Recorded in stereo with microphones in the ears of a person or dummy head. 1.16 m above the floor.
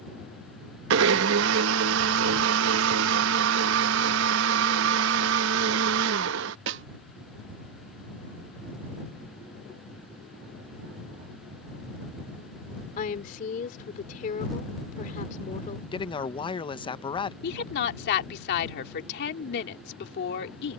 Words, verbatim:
I am seized with a terrible, perhaps mortal... Getting our wireless apparatus. We had not sat beside her for ten minutes before each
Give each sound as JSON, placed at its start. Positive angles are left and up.
{"t": 0.9, "sound": "a blender", "side_deg": -75}
{"t": 6.7, "sound": "a snare drum", "side_deg": -70}
{"t": 13.0, "sound": "a woman speaking", "side_deg": 40}
{"t": 15.9, "sound": "a man speaking", "side_deg": 20}
{"t": 17.4, "sound": "a woman speaking", "side_deg": 55}